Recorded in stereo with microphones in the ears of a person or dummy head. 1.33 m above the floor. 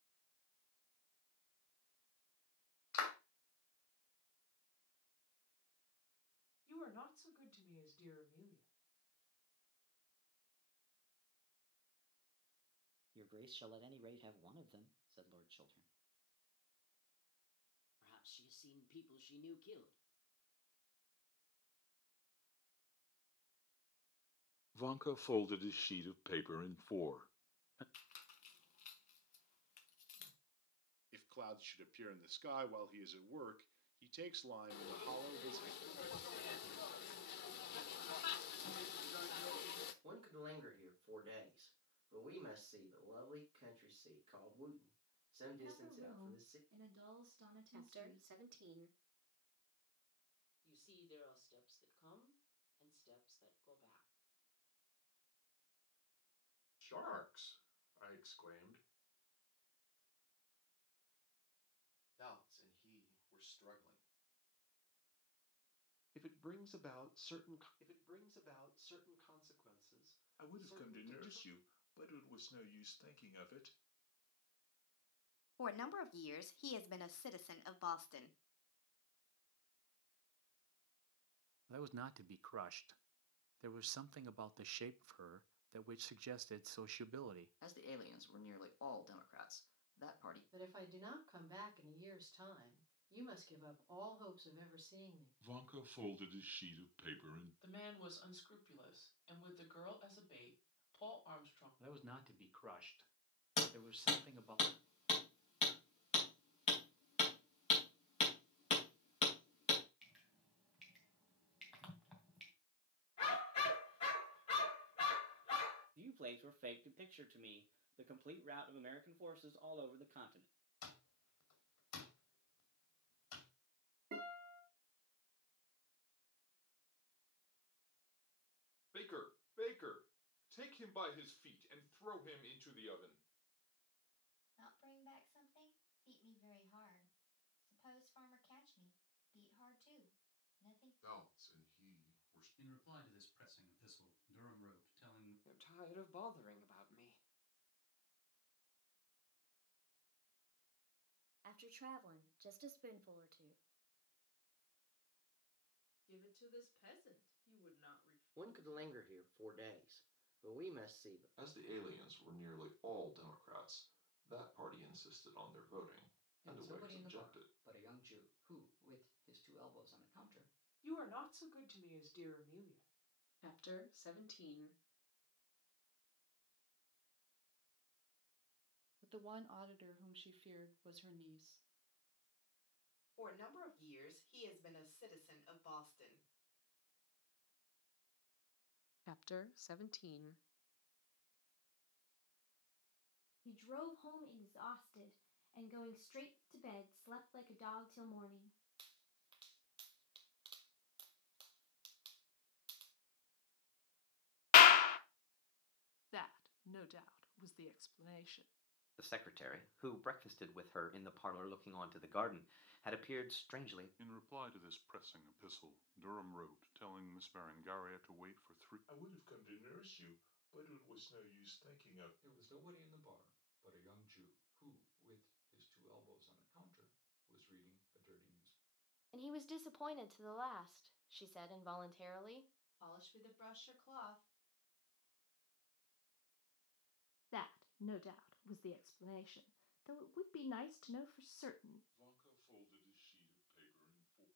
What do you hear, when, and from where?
2.9 s a clap: 80° left, 3 m
6.7 s a woman speaking: 30° left (ahead or behind), 5 m
13.2 s a man speaking: 25° right (ahead or behind), 0.8 m
18.0 s a man speaking: 80° left, 1.2 m
24.8 s a man speaking: 15° left (ahead or behind), 0.6 m
27.9 s a squeak: 40° left (ahead or behind), 0.8 m
31.1 s a man speaking: 50° right (ahead or behind), 1.1 m
34.7 s frying: 55° left (ahead or behind), 0.9 m
40.0 s a man speaking: 30° right (ahead or behind), 3.5 m
45.6 s a woman speaking: 60° right (ahead or behind), 1.6 m
47.7 s a woman speaking: 60° right (ahead or behind), 2.0 m
50.6 s a woman speaking: 25° left (ahead or behind), 4.5 m
56.8 s a man speaking: 70° left (ahead or behind), 3.5 m
62.2 s a man speaking: 25° left (ahead or behind), 5.5 m
66.2 s a man speaking: 5° left (ahead or behind), 1.3 m
67.8 s a man speaking: 10° left (ahead or behind), 3 m
70.4 s a man speaking: 60° left (ahead or behind), 1.9 m
75.6 s a woman speaking: 80° left, 1.1 m
81.7 s a man speaking: 75° right (ahead or behind), 0.6 m
87.6 s a man speaking: 65° left (ahead or behind), 1.6 m
90.5 s a woman speaking: 20° right (ahead or behind), 3 m
95.4 s a man speaking: 10° right (ahead or behind), 1.1 m
97.6 s a woman speaking: 30° left (ahead or behind), 5.5 m
101.8 s a man speaking: 5° right (ahead or behind), 1.9 m
103.6 s hammering: 35° left (ahead or behind), 3.5 m
110.0 s dripping: centre (ahead or behind), 2.5 m
113.2 s a dog barking: 30° left (ahead or behind), 5 m
116.0 s a man speaking: 40° right (ahead or behind), 1.0 m
120.8 s an alarm clock: 80° left, 2.5 m
124.1 s a guitar: 45° right (ahead or behind), 2.5 m
128.9 s a man speaking: 10° left (ahead or behind), 3 m
134.6 s a woman speaking: 30° left (ahead or behind), 5.5 m
141.0 s a man speaking: 70° left (ahead or behind), 3.5 m
142.6 s a man speaking: 80° left, 4.5 m
145.4 s a man speaking: 40° left (ahead or behind), 1.6 m
151.4 s a woman speaking: 45° right (ahead or behind), 1.1 m
156.1 s a woman speaking: 50° left (ahead or behind), 3.5 m
158.4 s a man speaking: 15° right (ahead or behind), 0.9 m
161.4 s a man speaking: 25° right (ahead or behind), 3.5 m
166.4 s a man speaking: 15° right (ahead or behind), 3.5 m
170.8 s a woman speaking: 15° left (ahead or behind), 4.5 m
173.4 s a woman speaking: 60° left (ahead or behind), 3 m
179.0 s a woman speaking: 30° right (ahead or behind), 1.1 m
183.2 s a woman speaking: 40° left (ahead or behind), 5 m
189.1 s a woman speaking: 80° left, 0.5 m
193.4 s a woman speaking: 40° left (ahead or behind), 1.3 m
198.8 s a pop: 25° right (ahead or behind), 0.8 m
204.5 s a clap: 45° left (ahead or behind), 0.7 m
206.1 s a woman speaking: 75° left (ahead or behind), 0.8 m
209.0 s a man speaking: 10° left (ahead or behind), 1.2 m
214.0 s a man speaking: 10° right (ahead or behind), 0.8 m
218.9 s a man speaking: 30° left (ahead or behind), 5 m
222.2 s a man speaking: 20° right (ahead or behind), 4 m
229.1 s a woman speaking: centre (ahead or behind), 1.3 m
232.8 s a woman speaking: 30° left (ahead or behind), 4.5 m
237.3 s a woman speaking: 65° left (ahead or behind), 0.7 m
241.9 s a man speaking: 25° left (ahead or behind), 5 m